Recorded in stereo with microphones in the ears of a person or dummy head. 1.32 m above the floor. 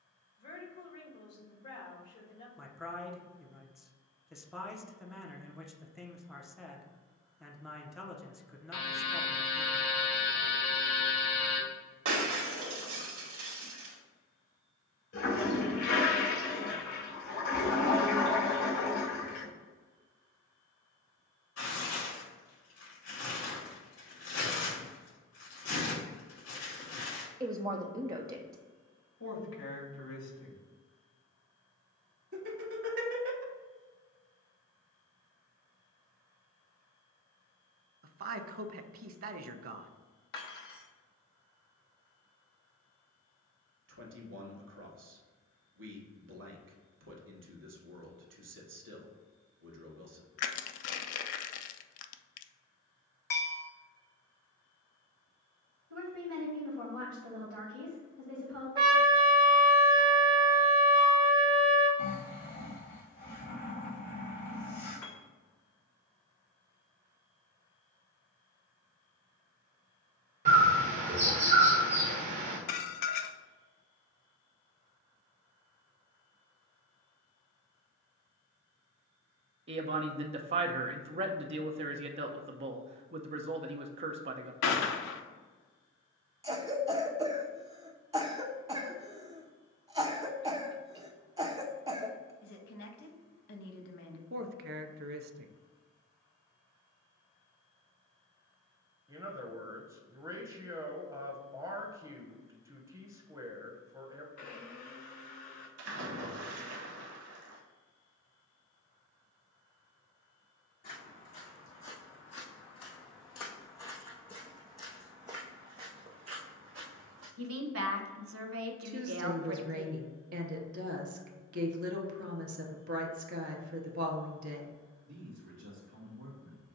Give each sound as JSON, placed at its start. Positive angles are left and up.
{"t": 0.4, "sound": "a woman speaking", "side_deg": 40, "distance_m": 2.5}
{"t": 2.6, "sound": "a man speaking", "side_deg": 0, "distance_m": 1.1}
{"t": 8.7, "sound": "a buzzer", "side_deg": 70, "distance_m": 2.5}
{"t": 12.1, "sound": "breaking glass", "side_deg": -50, "distance_m": 2.5}
{"t": 15.1, "sound": "a toilet flushing", "side_deg": 65, "distance_m": 1.6}
{"t": 21.6, "sound": "tearing paper", "side_deg": 75, "distance_m": 2.5}
{"t": 27.4, "sound": "a woman speaking", "side_deg": -25, "distance_m": 0.6}
{"t": 29.2, "sound": "a man speaking", "side_deg": 75, "distance_m": 2.0}
{"t": 32.3, "sound": "laughter", "side_deg": -55, "distance_m": 1.5}
{"t": 38.0, "sound": "a man speaking", "side_deg": -55, "distance_m": 0.6}
{"t": 40.3, "sound": "cutlery clinking", "side_deg": 25, "distance_m": 0.7}
{"t": 43.9, "sound": "a man speaking", "side_deg": -65, "distance_m": 1.3}
{"t": 50.4, "sound": "crushing", "side_deg": 55, "distance_m": 0.5}
{"t": 53.3, "sound": "a bell", "side_deg": 15, "distance_m": 0.8}
{"t": 55.9, "sound": "a woman speaking", "side_deg": -85, "distance_m": 1.7}
{"t": 58.8, "sound": "a trumpet", "side_deg": -25, "distance_m": 1.1}
{"t": 62.0, "sound": "snoring", "side_deg": 55, "distance_m": 1.9}
{"t": 65.0, "sound": "a piano", "side_deg": 10, "distance_m": 1.3}
{"t": 70.5, "sound": "a bird", "side_deg": -50, "distance_m": 1.3}
{"t": 72.7, "sound": "dishes clattering", "side_deg": 55, "distance_m": 0.5}
{"t": 79.7, "sound": "a man speaking", "side_deg": -40, "distance_m": 0.7}
{"t": 84.6, "sound": "a gunshot", "side_deg": 75, "distance_m": 0.8}
{"t": 86.4, "sound": "a cough", "side_deg": -20, "distance_m": 1.0}
{"t": 92.4, "sound": "a woman speaking", "side_deg": 70, "distance_m": 1.2}
{"t": 94.3, "sound": "a man speaking", "side_deg": -55, "distance_m": 0.6}
{"t": 99.1, "sound": "a man speaking", "side_deg": -15, "distance_m": 1.4}
{"t": 104.4, "sound": "a blender", "side_deg": 50, "distance_m": 1.9}
{"t": 105.8, "sound": "a splash", "side_deg": -85, "distance_m": 1.0}
{"t": 110.8, "sound": "footsteps", "side_deg": 40, "distance_m": 2.5}
{"t": 117.4, "sound": "a woman speaking", "side_deg": -75, "distance_m": 0.8}
{"t": 118.8, "sound": "a woman speaking", "side_deg": -55, "distance_m": 1.1}
{"t": 125.0, "sound": "a man speaking", "side_deg": -70, "distance_m": 2.0}